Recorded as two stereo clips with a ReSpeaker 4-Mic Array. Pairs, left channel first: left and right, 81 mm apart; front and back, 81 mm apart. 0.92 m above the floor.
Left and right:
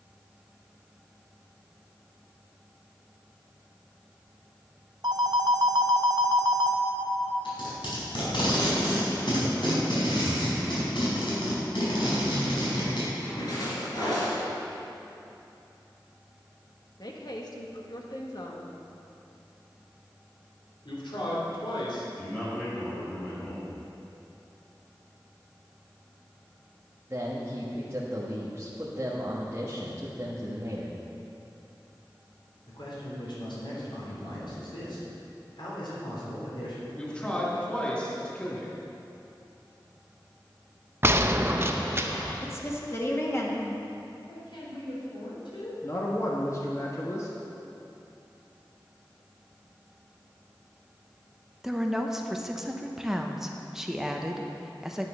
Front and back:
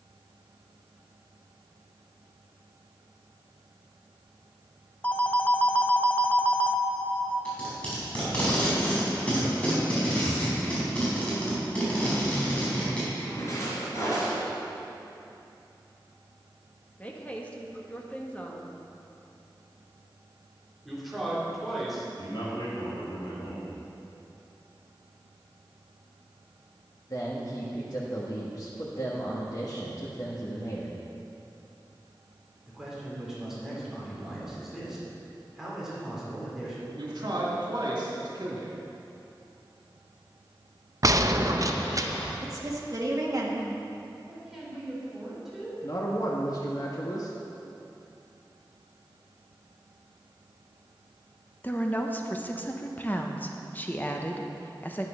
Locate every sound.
5.0 s a phone ringing: 65° right, 0.7 m
7.5 s tape being pulled: 75° left, 4 m
13.2 s a splash: 55° left, 3 m
17.0 s a woman speaking: 70° left, 1.3 m
20.9 s a man speaking: 90° left, 2.5 m
22.2 s a man speaking: 20° left, 4.5 m
27.1 s a man speaking: 35° right, 1.3 m
32.7 s a man speaking: 95° left, 3.5 m
37.0 s a man speaking: 165° left, 2.5 m
41.0 s a gunshot: 145° right, 0.6 m
42.4 s a woman speaking: 140° left, 1.7 m
44.3 s a woman speaking: 95° left, 3.5 m
45.8 s a man speaking: 40° left, 1.0 m
51.6 s a woman speaking: 10° right, 0.8 m